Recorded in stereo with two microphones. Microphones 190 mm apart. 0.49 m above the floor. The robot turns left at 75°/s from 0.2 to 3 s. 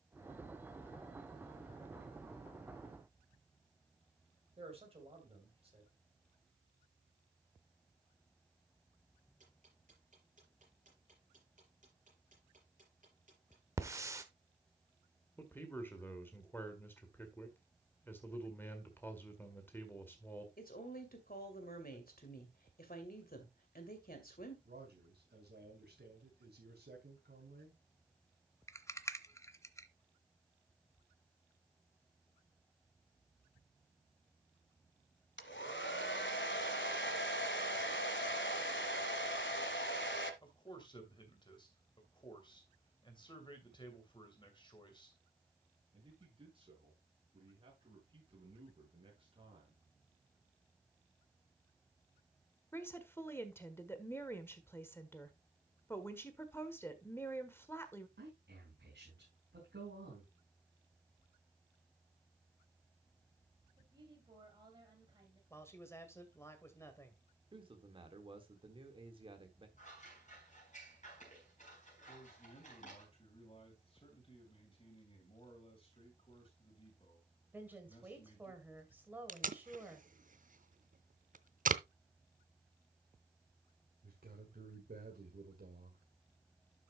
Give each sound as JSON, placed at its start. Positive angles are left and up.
{"t": 4.6, "sound": "a man speaking", "side_deg": -30, "distance_m": 3.0}
{"t": 9.4, "sound": "ticking", "side_deg": -45, "distance_m": 6.0}
{"t": 13.8, "sound": "a hiss", "side_deg": -15, "distance_m": 1.0}
{"t": 15.4, "sound": "a man speaking", "side_deg": 10, "distance_m": 2.0}
{"t": 20.6, "sound": "a woman speaking", "side_deg": 50, "distance_m": 2.5}
{"t": 24.6, "sound": "a man speaking", "side_deg": -60, "distance_m": 3.5}
{"t": 28.7, "sound": "a rattle", "side_deg": 15, "distance_m": 0.6}
{"t": 35.4, "sound": "a hair dryer", "side_deg": 85, "distance_m": 1.0}
{"t": 40.4, "sound": "a man speaking", "side_deg": 25, "distance_m": 2.5}
{"t": 45.9, "sound": "a man speaking", "side_deg": -30, "distance_m": 5.5}
{"t": 52.7, "sound": "a woman speaking", "side_deg": 15, "distance_m": 1.3}
{"t": 58.2, "sound": "a man speaking", "side_deg": -65, "distance_m": 4.5}
{"t": 63.8, "sound": "a woman speaking", "side_deg": -25, "distance_m": 7.5}
{"t": 65.5, "sound": "a man speaking", "side_deg": 15, "distance_m": 1.9}
{"t": 67.5, "sound": "a man speaking", "side_deg": -30, "distance_m": 1.5}
{"t": 69.8, "sound": "scissors", "side_deg": 40, "distance_m": 4.0}
{"t": 72.1, "sound": "a man speaking", "side_deg": 30, "distance_m": 3.0}
{"t": 77.5, "sound": "a woman speaking", "side_deg": -10, "distance_m": 2.0}
{"t": 79.3, "sound": "tape being pulled", "side_deg": -45, "distance_m": 0.6}
{"t": 84.0, "sound": "a man speaking", "side_deg": -55, "distance_m": 1.8}